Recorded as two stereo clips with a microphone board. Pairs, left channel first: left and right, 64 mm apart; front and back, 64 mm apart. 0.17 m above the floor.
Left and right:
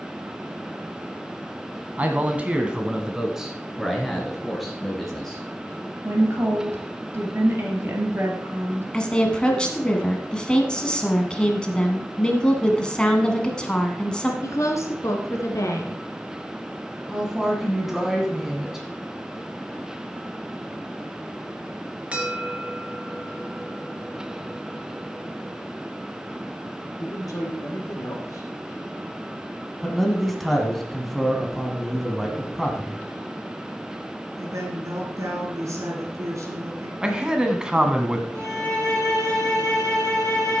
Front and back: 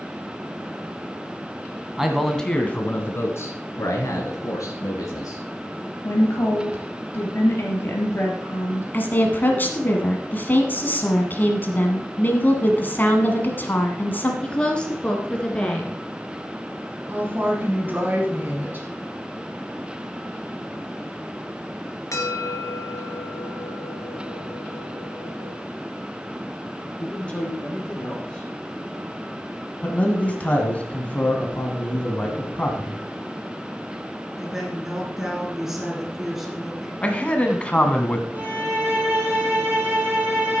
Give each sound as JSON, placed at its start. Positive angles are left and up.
{"t": 2.0, "sound": "a man speaking", "azimuth_deg": -110, "distance_m": 1.3}
{"t": 6.0, "sound": "a woman speaking", "azimuth_deg": -45, "distance_m": 3.0}
{"t": 8.9, "sound": "a woman speaking", "azimuth_deg": 25, "distance_m": 1.5}
{"t": 14.4, "sound": "a woman speaking", "azimuth_deg": 70, "distance_m": 1.9}
{"t": 17.1, "sound": "a woman speaking", "azimuth_deg": -170, "distance_m": 1.5}
{"t": 22.1, "sound": "a bell", "azimuth_deg": -20, "distance_m": 2.5}
{"t": 27.0, "sound": "a man speaking", "azimuth_deg": 70, "distance_m": 3.5}
{"t": 29.8, "sound": "a man speaking", "azimuth_deg": 5, "distance_m": 1.7}
{"t": 34.4, "sound": "a woman speaking", "azimuth_deg": -100, "distance_m": 2.0}
{"t": 37.0, "sound": "a man speaking", "azimuth_deg": -30, "distance_m": 1.2}
{"t": 38.3, "sound": "a violin", "azimuth_deg": -125, "distance_m": 3.5}